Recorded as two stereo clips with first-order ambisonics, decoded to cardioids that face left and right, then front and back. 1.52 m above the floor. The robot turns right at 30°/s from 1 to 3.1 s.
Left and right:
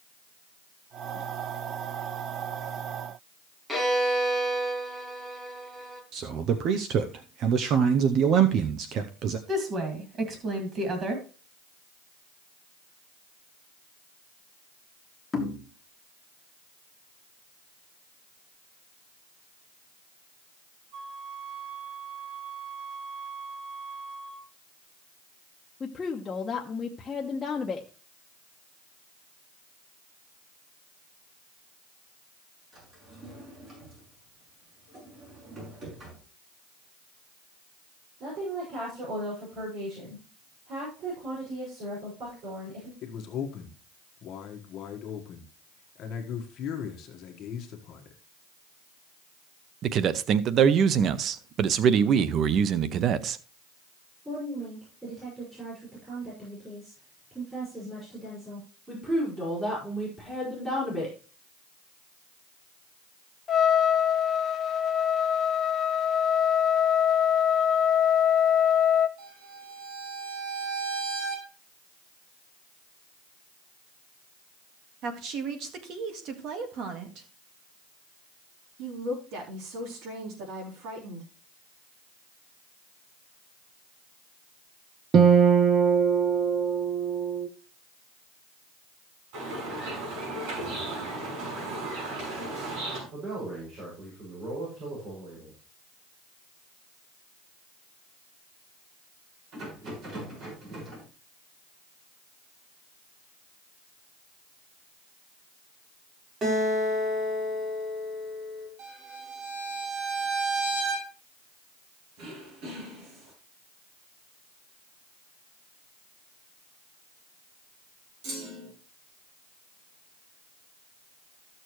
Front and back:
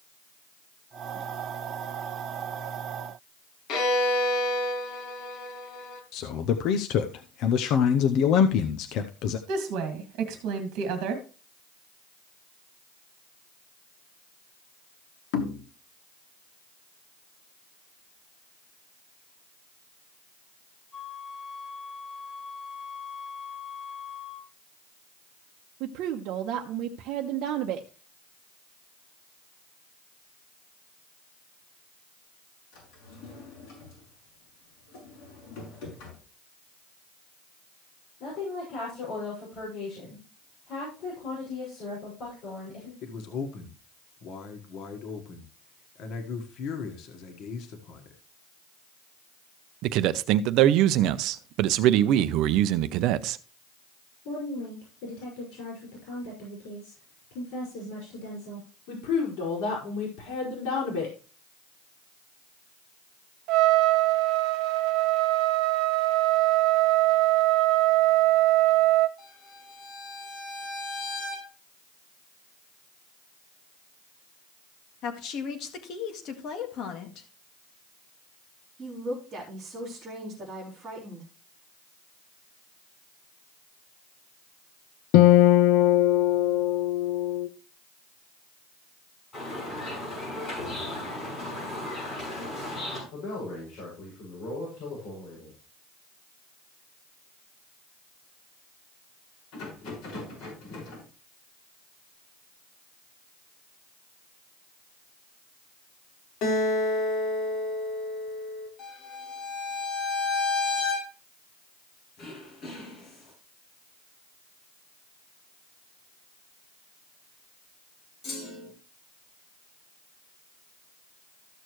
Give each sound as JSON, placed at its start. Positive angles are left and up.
{"t": 3.7, "sound": "a violin", "azimuth_deg": -15, "distance_m": 2.0}
{"t": 6.1, "sound": "a man speaking", "azimuth_deg": -40, "distance_m": 0.6}
{"t": 9.5, "sound": "a woman speaking", "azimuth_deg": -145, "distance_m": 1.9}
{"t": 15.3, "sound": "knocking", "azimuth_deg": 10, "distance_m": 1.9}
{"t": 20.9, "sound": "a flute", "azimuth_deg": -75, "distance_m": 1.7}
{"t": 25.8, "sound": "a woman speaking", "azimuth_deg": 160, "distance_m": 0.8}
{"t": 32.7, "sound": "a drawer", "azimuth_deg": -30, "distance_m": 6.5}
{"t": 38.2, "sound": "a woman speaking", "azimuth_deg": -45, "distance_m": 6.5}
{"t": 43.0, "sound": "a man speaking", "azimuth_deg": 45, "distance_m": 1.4}
{"t": 49.8, "sound": "a man speaking", "azimuth_deg": -145, "distance_m": 0.6}
{"t": 54.2, "sound": "a woman speaking", "azimuth_deg": -10, "distance_m": 5.5}
{"t": 58.9, "sound": "a woman speaking", "azimuth_deg": -15, "distance_m": 4.5}
{"t": 63.5, "sound": "a trumpet", "azimuth_deg": 155, "distance_m": 0.6}
{"t": 69.2, "sound": "a violin", "azimuth_deg": -85, "distance_m": 5.0}
{"t": 75.0, "sound": "a woman speaking", "azimuth_deg": -45, "distance_m": 1.7}
{"t": 78.8, "sound": "a woman speaking", "azimuth_deg": -100, "distance_m": 3.5}
{"t": 85.1, "sound": "a guitar", "azimuth_deg": -25, "distance_m": 0.6}
{"t": 89.3, "sound": "a bird", "azimuth_deg": -70, "distance_m": 6.0}
{"t": 93.1, "sound": "a man speaking", "azimuth_deg": -40, "distance_m": 5.5}
{"t": 99.5, "sound": "a rattle", "azimuth_deg": -40, "distance_m": 5.5}
{"t": 106.4, "sound": "a guitar", "azimuth_deg": -30, "distance_m": 4.0}
{"t": 108.8, "sound": "a violin", "azimuth_deg": -50, "distance_m": 3.0}
{"t": 112.2, "sound": "throat clearing", "azimuth_deg": -55, "distance_m": 5.0}
{"t": 118.2, "sound": "a clunk", "azimuth_deg": -60, "distance_m": 5.0}